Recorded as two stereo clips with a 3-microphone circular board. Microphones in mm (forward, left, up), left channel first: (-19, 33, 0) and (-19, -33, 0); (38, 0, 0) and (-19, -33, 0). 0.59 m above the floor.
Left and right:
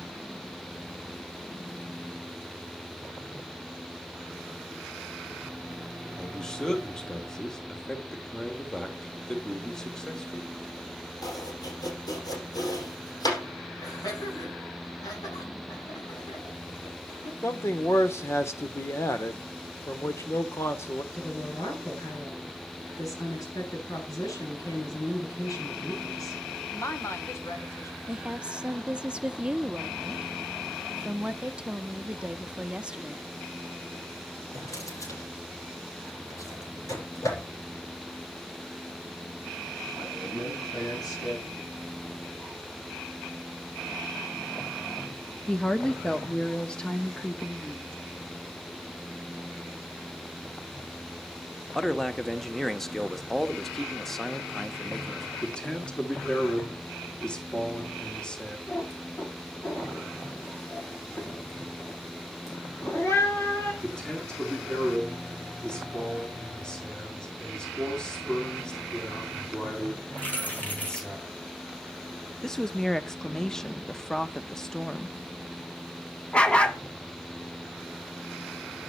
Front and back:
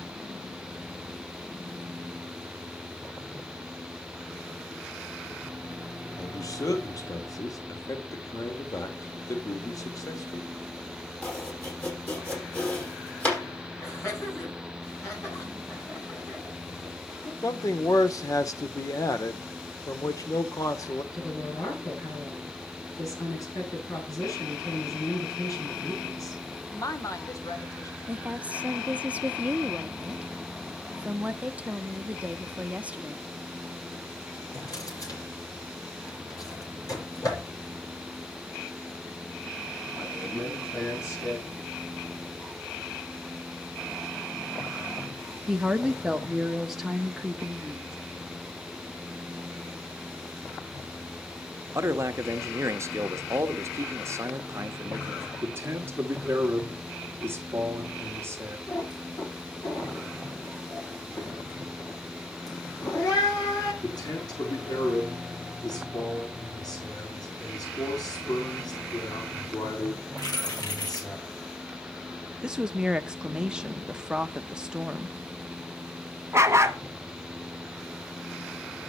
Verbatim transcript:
How do circumstances affect the kind of act that will be successful? Something worse has to be added, from which no consolation. To the way I look at this unexpected proposition came as an indication of weakness. My mind is relative. They have some business with you, I think, from what they told me the day before yesterday. He hardly felt Muriel's tiny creeping hand. Utter lack of engineering skill was all that was keeping the silent pine from making it. The tent of the Arab is fallen in the sand. The tent of the Arab is fallen in the sand, and his horse spurns the ground bridled in the sand. This was mere exclamation, the froth of the storm.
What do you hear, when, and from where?
6.2 s a man speaking: 10° left, 2.5 m
11.2 s chopping: 95° left, 5 m
13.8 s laughter: 75° left, 7 m
17.4 s a man speaking: 50° left, 1.3 m
21.1 s a woman speaking: 60° left, 9 m
26.7 s a woman speaking: 50° left, 1.7 m
28.1 s a woman speaking: 135° right, 0.8 m
34.5 s a drawer: 60° left, 10 m
40.0 s a man speaking: 75° left, 7 m
45.5 s a woman speaking: 140° left, 1.0 m
51.8 s a man speaking: 175° left, 1.0 m
55.4 s a man speaking: 160° left, 1.8 m
58.7 s a cat meowing: 45° left, 6 m
63.8 s a man speaking: 15° left, 4.5 m
70.2 s keys jangling: 25° left, 5 m
72.4 s a woman speaking: 160° left, 0.6 m
76.3 s a dog barking: 160° left, 1.2 m